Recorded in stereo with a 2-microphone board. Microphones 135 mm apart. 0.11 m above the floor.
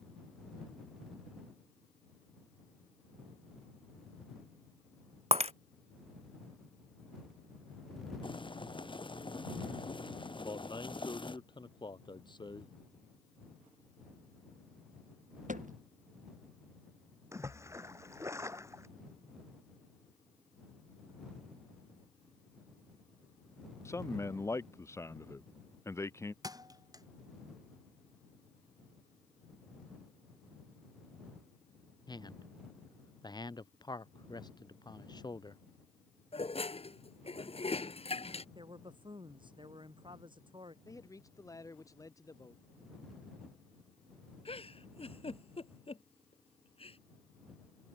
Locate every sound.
5.3 s breaking glass: 50° right (ahead or behind)
8.2 s boiling: 35° left (ahead or behind)
10.4 s a man speaking: 35° left (ahead or behind)
15.5 s a thud: 70° right (ahead or behind)
17.3 s a splash: 20° right (ahead or behind)
23.9 s a man speaking: 20° left (ahead or behind)
26.4 s a thud: 25° right (ahead or behind)
32.1 s a man speaking: 30° left (ahead or behind)
36.3 s dishes clattering: 50° left (ahead or behind)
38.5 s a man speaking: 35° right (ahead or behind)
40.9 s a man speaking: 25° left (ahead or behind)
44.5 s a giggle: 45° left (ahead or behind)